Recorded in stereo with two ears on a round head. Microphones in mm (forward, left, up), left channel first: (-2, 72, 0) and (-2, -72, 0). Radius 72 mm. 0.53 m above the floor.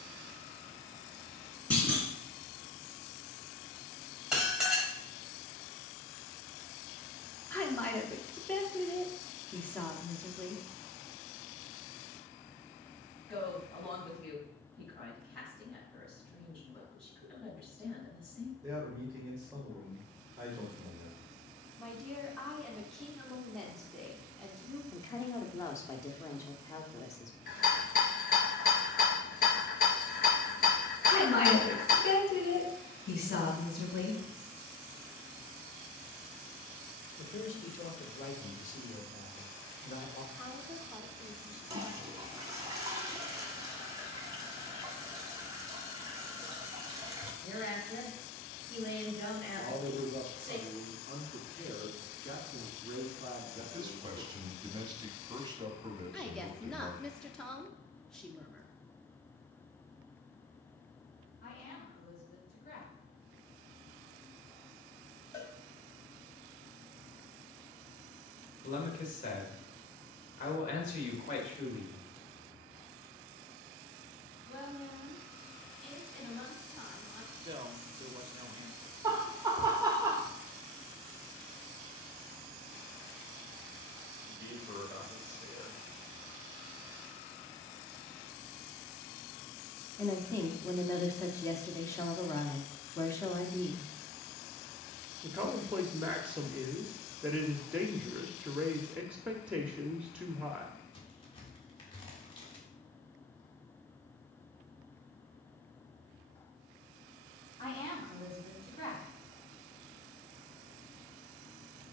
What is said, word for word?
I might have expected it, he sobbed miserably. Go along with you, he cried, casting at her a strange look which she could not understand at the same. They are meeting in some room. I don't know where. My dear, I am a king among men today, and you... And cutting out a blouse by differential calculus is... I might have expected it, he sobbed miserably. At first we talked of writing to see your father, and I... However hard it may be... Thereafter, he lay in dumb apathy. While they were thus huddling, unprepared, Jackson's gray-clad... At this question, Dinesty pursed up her lips I and guess looked not, him Mister Tom, she murmured. I am Elizabeth de Graf. Telemachus said, I will answer you quite truly. Well, ma'am, if in a month's time I... Still, there was no answer. Deeper on the stare. And I think when another such yesterday shall have arrived, where shall I be? The commonplace maxim is that it is dangerous to raise expectations too high. I am Elizabeth de Graf.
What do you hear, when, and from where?
1.7 s a clunk: 10° left (ahead or behind), 2.5 m
4.3 s dishes clattering: 5° right (ahead or behind), 1.7 m
7.5 s a woman speaking: 10° left (ahead or behind), 1.1 m
13.3 s a woman speaking: 10° left (ahead or behind), 3.5 m
18.6 s a man speaking: 10° right (ahead or behind), 1.8 m
21.8 s a woman speaking: centre (ahead or behind), 1.5 m
24.9 s a woman speaking: 20° left (ahead or behind), 0.9 m
27.5 s a rattle: 60° left (ahead or behind), 3 m
31.1 s a woman speaking: 65° left (ahead or behind), 4 m
37.2 s a man speaking: 50° left (ahead or behind), 1.6 m
40.3 s a woman speaking: 5° right (ahead or behind), 1.3 m
41.7 s a toilet flushing: 25° right (ahead or behind), 1.3 m
47.4 s a woman speaking: 80° left, 4 m
49.6 s a man speaking: 75° left (ahead or behind), 3.5 m
53.6 s a man speaking: 25° right (ahead or behind), 0.9 m
56.1 s a woman speaking: 5° left (ahead or behind), 0.7 m
61.4 s a woman speaking: 60° left (ahead or behind), 2.0 m
65.3 s a cowbell: 20° left (ahead or behind), 1.3 m
68.6 s a man speaking: 50° left (ahead or behind), 2 m
74.5 s a woman speaking: centre (ahead or behind), 2.5 m
77.3 s a woman speaking: 30° right (ahead or behind), 0.7 m
79.0 s laughter: 25° right (ahead or behind), 0.7 m
84.2 s a man speaking: 25° left (ahead or behind), 1.6 m
90.0 s a woman speaking: 20° left (ahead or behind), 0.9 m
95.2 s a man speaking: 10° right (ahead or behind), 0.7 m
100.9 s a crack: 30° left (ahead or behind), 1.7 m
107.6 s a woman speaking: 30° left (ahead or behind), 4 m